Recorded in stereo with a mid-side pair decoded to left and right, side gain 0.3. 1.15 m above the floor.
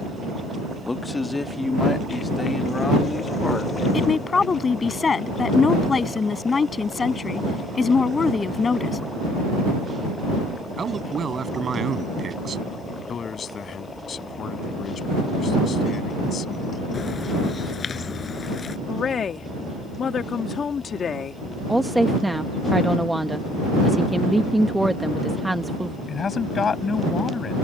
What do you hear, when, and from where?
0.8 s a man speaking: 30° left
3.9 s a woman speaking: 45° left
10.8 s a man speaking: 65° right
13.1 s a man speaking: 70° left
16.9 s a bird: 55° left
18.9 s a woman speaking: 65° left
21.7 s a woman speaking: 10° right
26.1 s a man speaking: 60° left